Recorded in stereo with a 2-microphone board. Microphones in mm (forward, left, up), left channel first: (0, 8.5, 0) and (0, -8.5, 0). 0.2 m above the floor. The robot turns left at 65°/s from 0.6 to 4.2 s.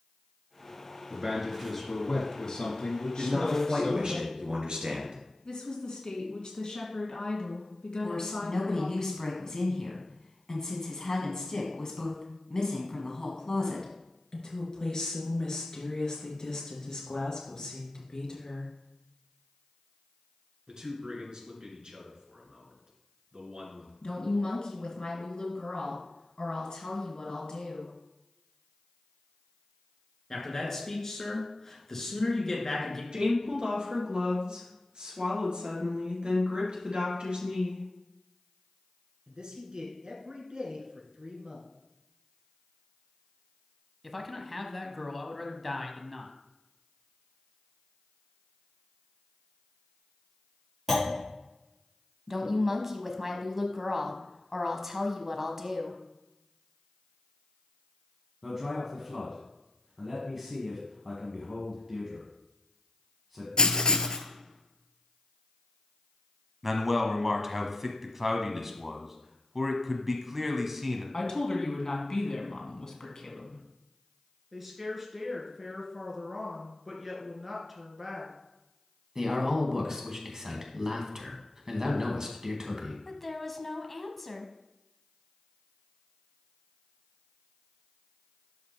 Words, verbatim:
The bandages were wet with something which Did not smelled quite so wish it, you understand. This was the state which the shepherd idle begun Of course, at five nobody o'clock. knew Sprite was in here, and since his hat and stick was both missing from the hall closet, And to a place so mysteriously distant as Glasgow seemed to be to her. The two brigands looked at each other for a moment. The one looked. Don't you monkey with my Lulu girl, or I'll tell you what I'll do. After that speech, sir, the sooner you get back and get... Jane pulled off her gloves, swallowed suddenly, then gripped the doctor's knee. And this he did every day for three months. If I cannot have that girl, I would rather die than not. Don't you monkey with my Lulu girl, or I'll tell you what I'll do. Now dry up the flood, and let me see if I can behold Deirdre. Said Manuel remarked how thick the cloudiness was, for it could be clearly seen. I told her you would not be there, Mom, whispered Caleb. They scarce dared fare farther on, but yet will not turn back. They are all books which excite laughter, and thou knowest, dear Toby. But there was no answer.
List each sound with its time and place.
1.1 s a man speaking: 150° right, 1.9 m; by 4.2 s 10° left, 1.9 m
3.2 s a man speaking: 10° right, 2.5 m; by 5.2 s 80° right, 2.5 m
5.5 s a woman speaking: 55° left (ahead or behind), 2.5 m
8.0 s a woman speaking: 35° left (ahead or behind), 1.8 m
14.3 s a woman speaking: 40° left (ahead or behind), 3 m
20.7 s a man speaking: 55° right (ahead or behind), 2.5 m
24.0 s a woman speaking: 50° left (ahead or behind), 2.5 m
30.3 s a man speaking: 30° left (ahead or behind), 3 m
33.1 s a woman speaking: 65° right (ahead or behind), 3.5 m
39.3 s a man speaking: 55° right (ahead or behind), 2.5 m
44.0 s a man speaking: centre (ahead or behind), 1.0 m
50.9 s a clunk: 25° left (ahead or behind), 4.5 m
52.3 s a woman speaking: 20° right (ahead or behind), 1.0 m
58.4 s a man speaking: centre (ahead or behind), 1.8 m
63.6 s writing: 55° left (ahead or behind), 0.8 m
66.6 s a man speaking: 15° right (ahead or behind), 1.2 m
71.1 s a woman speaking: 35° left (ahead or behind), 2 m
74.5 s a woman speaking: 10° right (ahead or behind), 2.5 m
79.2 s a man speaking: 35° right (ahead or behind), 1.8 m
83.0 s a woman speaking: 10° left (ahead or behind), 1.1 m